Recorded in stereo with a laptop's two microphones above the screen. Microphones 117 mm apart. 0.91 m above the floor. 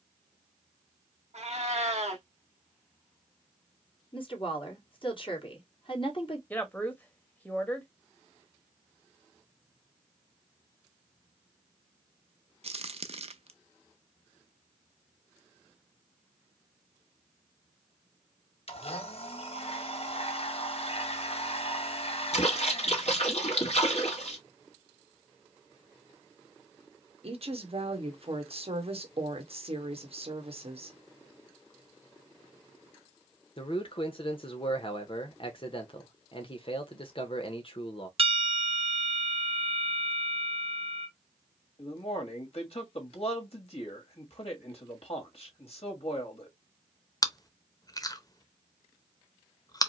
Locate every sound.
1.3 s a cat meowing: 75° right (ahead or behind), 1.5 m
4.1 s a woman speaking: 45° left (ahead or behind), 1.8 m
6.5 s a woman speaking: 15° left (ahead or behind), 1.4 m
12.6 s a crack: 60° right (ahead or behind), 0.5 m
18.7 s a blender: 60° left (ahead or behind), 0.8 m
22.3 s a splash: 60° left (ahead or behind), 2 m
27.2 s a woman speaking: 55° right (ahead or behind), 1.3 m
33.6 s a man speaking: 50° left (ahead or behind), 0.7 m
38.2 s a bell: 50° right (ahead or behind), 1.1 m
41.8 s a man speaking: 55° left (ahead or behind), 2 m
47.2 s chewing: 30° left (ahead or behind), 0.5 m